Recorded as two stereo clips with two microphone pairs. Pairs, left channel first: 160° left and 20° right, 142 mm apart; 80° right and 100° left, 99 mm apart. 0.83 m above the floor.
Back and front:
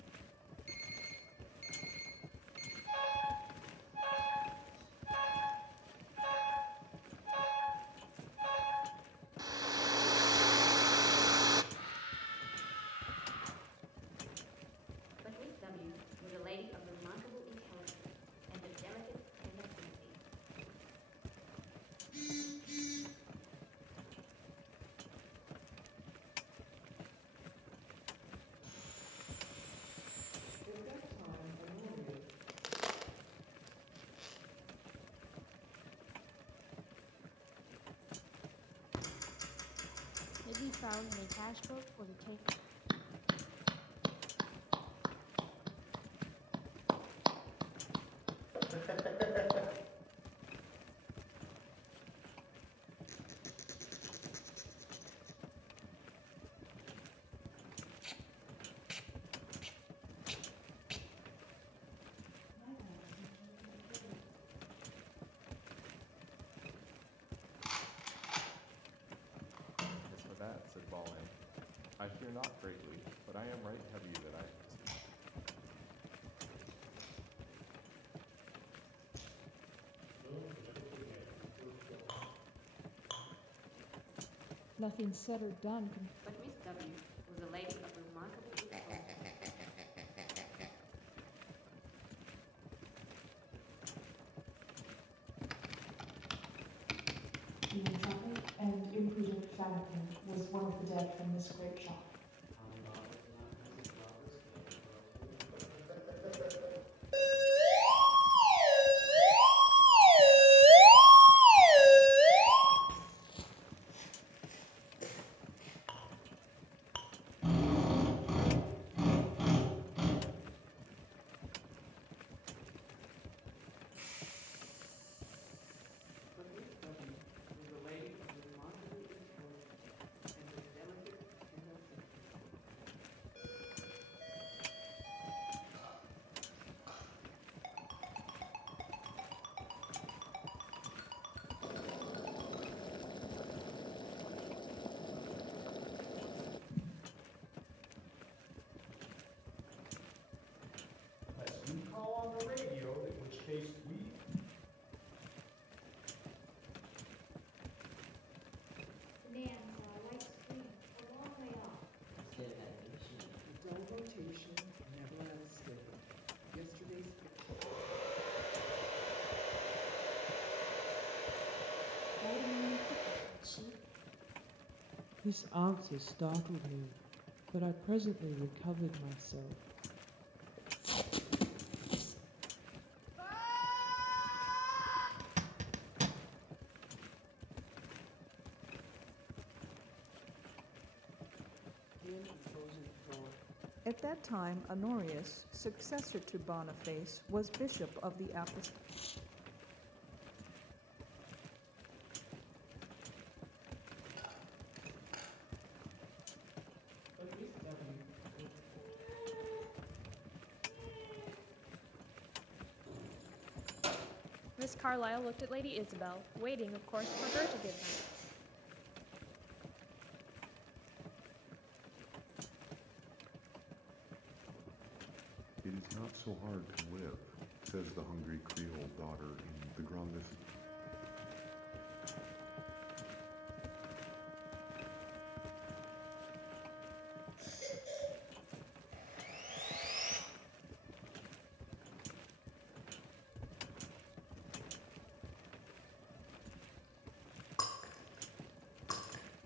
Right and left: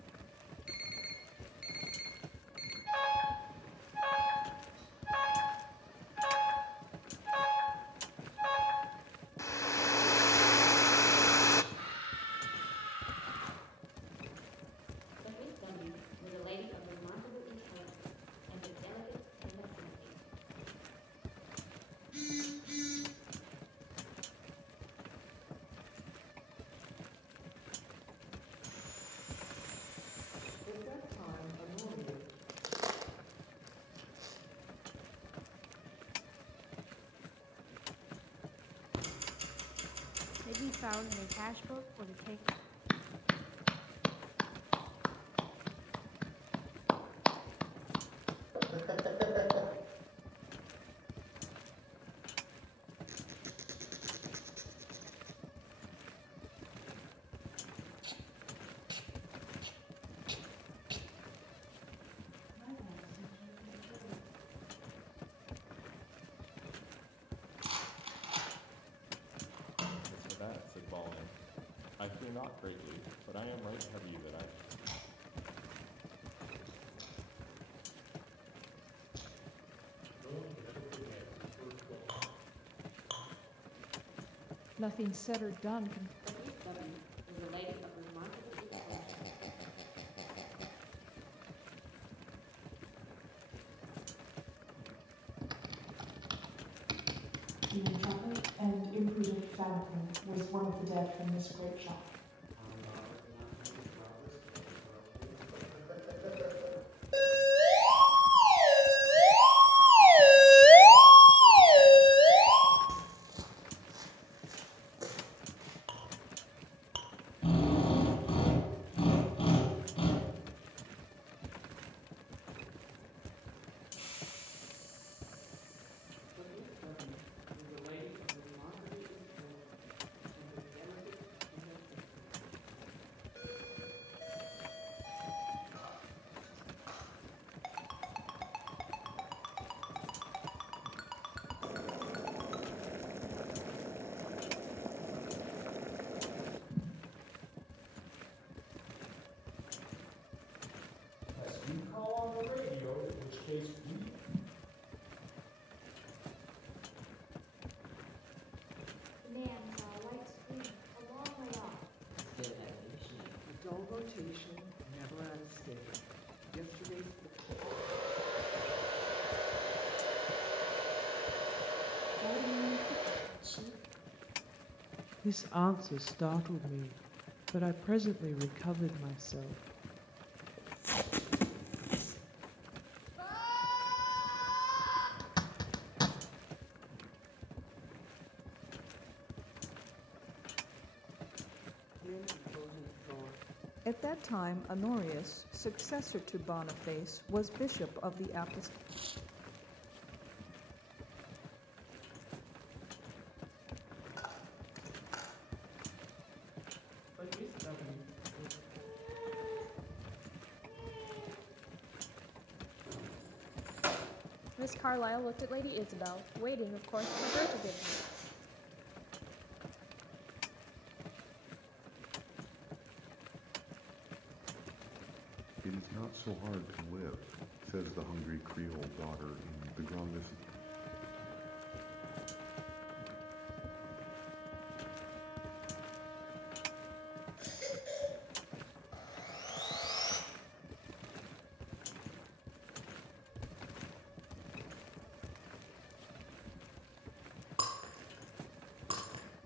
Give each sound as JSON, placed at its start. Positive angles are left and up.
{"t": 0.7, "sound": "an alarm", "azimuth_deg": 15, "distance_m": 3.0}
{"t": 2.9, "sound": "an alarm", "azimuth_deg": 15, "distance_m": 4.5}
{"t": 9.4, "sound": "a hair dryer", "azimuth_deg": -60, "distance_m": 0.6}
{"t": 11.7, "sound": "a scream", "azimuth_deg": 115, "distance_m": 7.5}
{"t": 15.2, "sound": "a woman speaking", "azimuth_deg": -100, "distance_m": 3.5}
{"t": 22.1, "sound": "a phone buzzing", "azimuth_deg": 175, "distance_m": 7.0}
{"t": 28.6, "sound": "sawing", "azimuth_deg": -145, "distance_m": 3.5}
{"t": 30.7, "sound": "a woman speaking", "azimuth_deg": -40, "distance_m": 2.5}
{"t": 32.3, "sound": "a crack", "azimuth_deg": 70, "distance_m": 1.2}
{"t": 38.9, "sound": "ticking", "azimuth_deg": 100, "distance_m": 1.6}
{"t": 40.5, "sound": "a man speaking", "azimuth_deg": 150, "distance_m": 0.5}
{"t": 42.5, "sound": "a clap", "azimuth_deg": -15, "distance_m": 0.5}
{"t": 48.5, "sound": "laughter", "azimuth_deg": 85, "distance_m": 1.3}
{"t": 53.1, "sound": "a squeak", "azimuth_deg": 120, "distance_m": 0.8}
{"t": 58.0, "sound": "tape being pulled", "azimuth_deg": 70, "distance_m": 1.0}
{"t": 62.6, "sound": "a woman speaking", "azimuth_deg": -170, "distance_m": 7.5}
{"t": 67.6, "sound": "a rattle", "azimuth_deg": 75, "distance_m": 2.5}
{"t": 70.1, "sound": "a man speaking", "azimuth_deg": -80, "distance_m": 1.2}
{"t": 74.9, "sound": "scissors", "azimuth_deg": -130, "distance_m": 4.5}
{"t": 80.2, "sound": "a man speaking", "azimuth_deg": -20, "distance_m": 3.5}
{"t": 82.1, "sound": "a clink", "azimuth_deg": 115, "distance_m": 2.5}
{"t": 84.8, "sound": "a woman speaking", "azimuth_deg": -165, "distance_m": 0.6}
{"t": 86.2, "sound": "a woman speaking", "azimuth_deg": 70, "distance_m": 2.5}
{"t": 88.7, "sound": "a squeak", "azimuth_deg": -100, "distance_m": 1.6}
{"t": 95.4, "sound": "typing on a keyboard", "azimuth_deg": 70, "distance_m": 0.7}
{"t": 97.7, "sound": "a woman speaking", "azimuth_deg": 120, "distance_m": 5.5}
{"t": 102.6, "sound": "a man speaking", "azimuth_deg": 110, "distance_m": 6.5}
{"t": 105.5, "sound": "laughter", "azimuth_deg": 45, "distance_m": 4.0}
{"t": 107.1, "sound": "a siren", "azimuth_deg": 45, "distance_m": 4.0}
{"t": 112.9, "sound": "footsteps", "azimuth_deg": 95, "distance_m": 0.9}
{"t": 115.9, "sound": "a clink", "azimuth_deg": 80, "distance_m": 1.1}
{"t": 117.4, "sound": "a drill", "azimuth_deg": -105, "distance_m": 3.0}
{"t": 124.0, "sound": "a hiss", "azimuth_deg": -95, "distance_m": 3.5}
{"t": 126.4, "sound": "a woman speaking", "azimuth_deg": 90, "distance_m": 2.5}
{"t": 133.3, "sound": "a doorbell", "azimuth_deg": -25, "distance_m": 3.0}
{"t": 135.7, "sound": "a dropped coin", "azimuth_deg": 30, "distance_m": 4.5}
{"t": 137.6, "sound": "a ringtone", "azimuth_deg": 10, "distance_m": 1.5}
{"t": 141.6, "sound": "boiling", "azimuth_deg": 140, "distance_m": 0.5}
{"t": 146.7, "sound": "a thud", "azimuth_deg": 160, "distance_m": 1.7}
{"t": 151.3, "sound": "a man speaking", "azimuth_deg": -115, "distance_m": 5.0}
{"t": 154.3, "sound": "a thud", "azimuth_deg": 145, "distance_m": 0.8}
{"t": 159.2, "sound": "a woman speaking", "azimuth_deg": 150, "distance_m": 3.0}
{"t": 162.1, "sound": "a man speaking", "azimuth_deg": 110, "distance_m": 6.0}
{"t": 163.5, "sound": "a woman speaking", "azimuth_deg": -5, "distance_m": 1.7}
{"t": 167.4, "sound": "a hair dryer", "azimuth_deg": 125, "distance_m": 3.5}
{"t": 172.2, "sound": "a woman speaking", "azimuth_deg": 105, "distance_m": 1.6}
{"t": 175.2, "sound": "a woman speaking", "azimuth_deg": -5, "distance_m": 0.5}
{"t": 180.6, "sound": "tape being pulled", "azimuth_deg": -150, "distance_m": 0.8}
{"t": 183.2, "sound": "a shout", "azimuth_deg": -125, "distance_m": 1.4}
{"t": 185.2, "sound": "a zipper", "azimuth_deg": -40, "distance_m": 0.6}
{"t": 192.0, "sound": "a drawer", "azimuth_deg": -150, "distance_m": 0.6}
{"t": 193.8, "sound": "a woman speaking", "azimuth_deg": -70, "distance_m": 0.5}
{"t": 198.9, "sound": "tearing paper", "azimuth_deg": 120, "distance_m": 0.5}
{"t": 204.1, "sound": "a dropped coin", "azimuth_deg": -25, "distance_m": 1.4}
{"t": 207.2, "sound": "a woman speaking", "azimuth_deg": 15, "distance_m": 5.0}
{"t": 208.6, "sound": "a cat meowing", "azimuth_deg": 120, "distance_m": 8.0}
{"t": 212.9, "sound": "keys jangling", "azimuth_deg": 25, "distance_m": 1.3}
{"t": 214.6, "sound": "a woman speaking", "azimuth_deg": -110, "distance_m": 0.6}
{"t": 216.9, "sound": "a zipper", "azimuth_deg": 180, "distance_m": 6.0}
{"t": 225.6, "sound": "a man speaking", "azimuth_deg": 45, "distance_m": 1.1}
{"t": 230.4, "sound": "a trumpet", "azimuth_deg": -80, "distance_m": 3.0}
{"t": 237.4, "sound": "a baby crying", "azimuth_deg": -160, "distance_m": 5.0}
{"t": 238.9, "sound": "sawing", "azimuth_deg": -35, "distance_m": 1.9}
{"t": 243.3, "sound": "a child speaking", "azimuth_deg": 100, "distance_m": 1.6}
{"t": 247.6, "sound": "breaking glass", "azimuth_deg": 100, "distance_m": 2.0}